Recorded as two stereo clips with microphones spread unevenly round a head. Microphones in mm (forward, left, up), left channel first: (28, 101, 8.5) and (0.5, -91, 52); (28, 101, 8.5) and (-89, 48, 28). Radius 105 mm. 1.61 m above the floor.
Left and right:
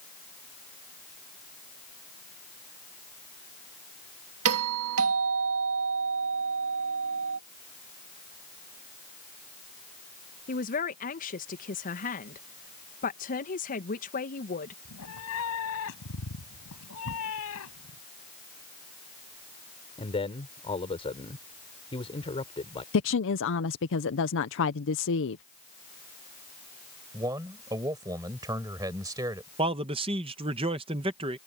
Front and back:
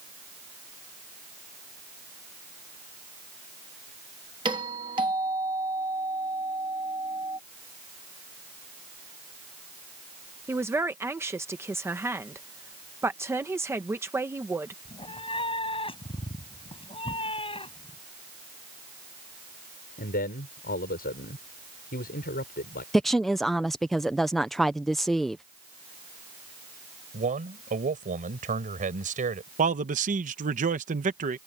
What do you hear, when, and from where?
4.5 s a doorbell: 85° right
10.5 s a man speaking: 135° left
14.8 s a cat meowing: 70° left
20.0 s a man speaking: 15° left
22.9 s a woman speaking: 115° left
27.1 s a man speaking: 170° right
29.6 s a man speaking: 155° right